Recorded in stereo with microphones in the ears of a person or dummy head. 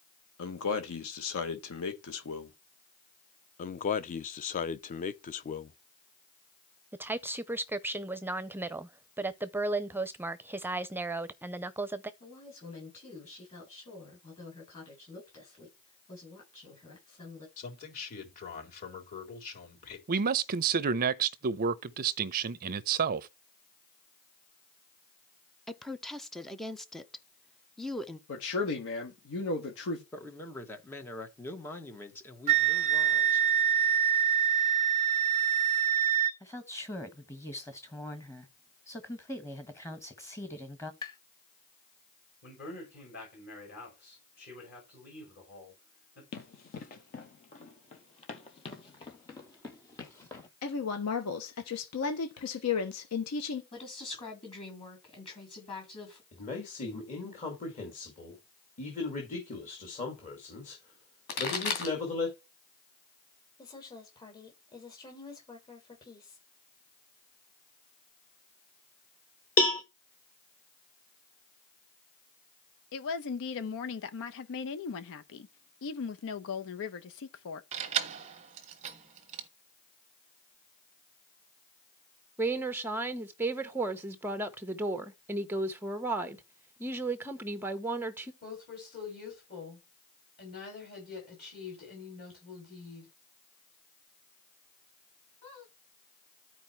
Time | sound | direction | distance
0.4 | a man speaking | 70° left (ahead or behind) | 1.5 m
3.6 | a man speaking | 35° left (ahead or behind) | 0.7 m
6.9 | a woman speaking | 10° right (ahead or behind) | 0.6 m
12.2 | a woman speaking | 30° left (ahead or behind) | 9 m
17.6 | a man speaking | 40° left (ahead or behind) | 4 m
20.1 | a man speaking | 50° right (ahead or behind) | 0.7 m
25.7 | a woman speaking | centre (ahead or behind) | 0.9 m
28.3 | a man speaking | 70° left (ahead or behind) | 1.9 m
30.1 | a man speaking | 5° left (ahead or behind) | 1.5 m
32.5 | a flute | 35° right (ahead or behind) | 1.0 m
36.4 | a woman speaking | 10° left (ahead or behind) | 1.3 m
41.0 | tapping | 20° left (ahead or behind) | 1.2 m
42.4 | a man speaking | 50° left (ahead or behind) | 5.5 m
46.3 | running footsteps | 50° left (ahead or behind) | 2 m
50.6 | a woman speaking | 75° left (ahead or behind) | 1.2 m
53.7 | a woman speaking | 30° left (ahead or behind) | 3.5 m
56.3 | a man speaking | 35° left (ahead or behind) | 2 m
61.3 | a pop | 60° left (ahead or behind) | 2.5 m
63.6 | a woman speaking | 20° left (ahead or behind) | 5.5 m
69.6 | a cowbell | 15° left (ahead or behind) | 1.0 m
72.9 | a woman speaking | 70° left (ahead or behind) | 1.1 m
77.7 | keys jangling | 40° right (ahead or behind) | 1.2 m
82.4 | a woman speaking | 15° right (ahead or behind) | 1.2 m
88.4 | a woman speaking | 50° left (ahead or behind) | 8 m
95.4 | a squeak | 35° left (ahead or behind) | 8 m